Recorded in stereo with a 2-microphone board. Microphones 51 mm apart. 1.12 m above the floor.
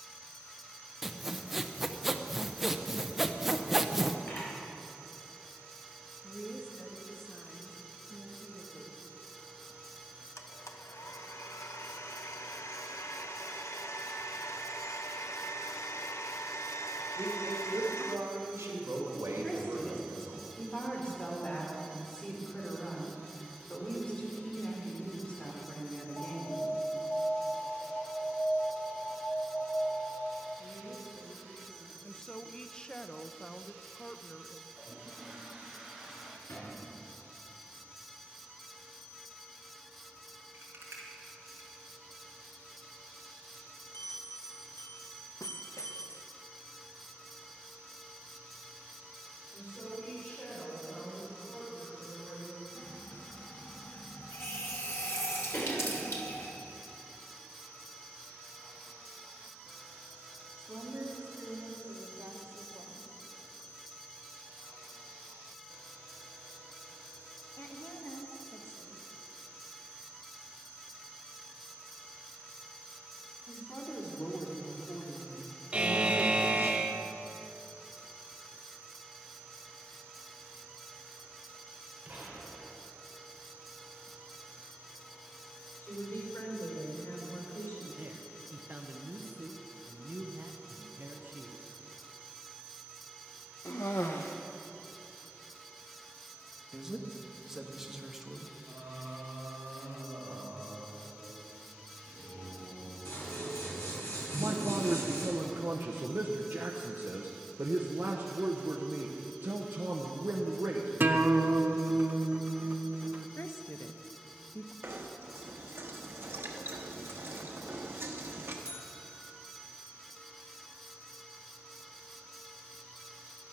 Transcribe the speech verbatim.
Bards fell back and see the critter run, but we was too keen after using stuff for any other game. And so each shadow found its partner. His brother is lower than the She would be friendly and have more patience there. He found a new suit, a new hat, and a pair of shoes. Ah. Is it? Is that this is her story? My father has become unconscious, so Mister Jackson says, but his last words were to me, tell Tom to win the race. Chris did it. He...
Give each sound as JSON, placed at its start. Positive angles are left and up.
{"t": 1.0, "sound": "sawing", "side_deg": -5, "distance_m": 0.6}
{"t": 4.3, "sound": "a camera shutter", "side_deg": 40, "distance_m": 4.5}
{"t": 6.2, "sound": "a woman speaking", "side_deg": 5, "distance_m": 1.6}
{"t": 10.4, "sound": "a blender", "side_deg": 70, "distance_m": 0.6}
{"t": 17.2, "sound": "a man speaking", "side_deg": -70, "distance_m": 2.0}
{"t": 19.4, "sound": "a woman speaking", "side_deg": 20, "distance_m": 3.0}
{"t": 26.2, "sound": "an alarm", "side_deg": 40, "distance_m": 2.0}
{"t": 30.6, "sound": "a woman speaking", "side_deg": -25, "distance_m": 2.0}
{"t": 32.0, "sound": "a woman speaking", "side_deg": 15, "distance_m": 0.6}
{"t": 34.7, "sound": "a toilet flushing", "side_deg": -15, "distance_m": 3.0}
{"t": 36.5, "sound": "a cupboard door", "side_deg": 75, "distance_m": 5.0}
{"t": 40.5, "sound": "a rattle", "side_deg": -55, "distance_m": 3.0}
{"t": 43.9, "sound": "a bell", "side_deg": 80, "distance_m": 0.8}
{"t": 49.5, "sound": "a woman speaking", "side_deg": 35, "distance_m": 4.5}
{"t": 52.8, "sound": "a running tap", "side_deg": 60, "distance_m": 1.9}
{"t": 55.5, "sound": "a cough", "side_deg": 50, "distance_m": 4.5}
{"t": 60.6, "sound": "a woman speaking", "side_deg": -65, "distance_m": 2.5}
{"t": 67.6, "sound": "a woman speaking", "side_deg": 50, "distance_m": 1.8}
{"t": 73.5, "sound": "a woman speaking", "side_deg": 55, "distance_m": 2.5}
{"t": 75.7, "sound": "a buzzer", "side_deg": -25, "distance_m": 0.9}
{"t": 82.0, "sound": "a gunshot", "side_deg": -25, "distance_m": 4.0}
{"t": 85.8, "sound": "a woman speaking", "side_deg": 55, "distance_m": 3.5}
{"t": 88.0, "sound": "a man speaking", "side_deg": -35, "distance_m": 0.8}
{"t": 93.7, "sound": "a cough", "side_deg": 60, "distance_m": 0.7}
{"t": 96.7, "sound": "a man speaking", "side_deg": -10, "distance_m": 1.4}
{"t": 98.7, "sound": "singing", "side_deg": -60, "distance_m": 3.5}
{"t": 103.0, "sound": "scissors", "side_deg": 65, "distance_m": 3.5}
{"t": 104.4, "sound": "a man speaking", "side_deg": -45, "distance_m": 0.9}
{"t": 111.0, "sound": "a guitar", "side_deg": -45, "distance_m": 0.7}
{"t": 113.4, "sound": "a woman speaking", "side_deg": 50, "distance_m": 0.7}
{"t": 114.8, "sound": "knocking", "side_deg": -50, "distance_m": 1.2}
{"t": 118.7, "sound": "a buzzer", "side_deg": 60, "distance_m": 1.5}